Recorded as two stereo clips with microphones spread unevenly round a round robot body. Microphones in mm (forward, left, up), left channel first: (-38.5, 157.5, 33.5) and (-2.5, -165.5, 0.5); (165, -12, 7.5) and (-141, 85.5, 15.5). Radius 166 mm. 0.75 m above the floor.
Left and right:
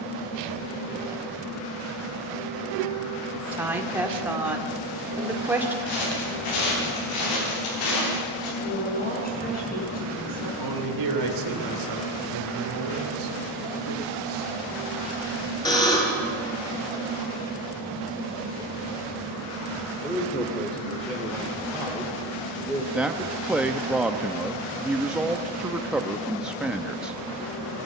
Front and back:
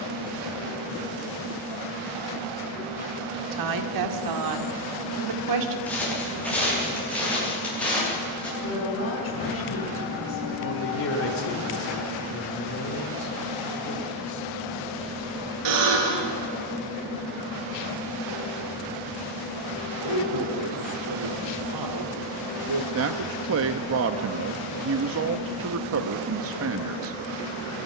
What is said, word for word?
Time passed on, and the question There are large questions to consider. Oh, here next to me, so That which plagued Brodkinoe he resolved to recover from the Spaniards.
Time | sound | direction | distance
3.5 | a woman speaking | 165° right | 1.9 m
5.9 | footsteps | 70° left | 9 m
8.6 | a woman speaking | 30° left | 6.5 m
10.6 | a man speaking | 70° right | 3 m
15.7 | a buzzer | 175° left | 4.5 m
20.0 | a man speaking | 175° right | 2.5 m
22.9 | a man speaking | 165° right | 0.8 m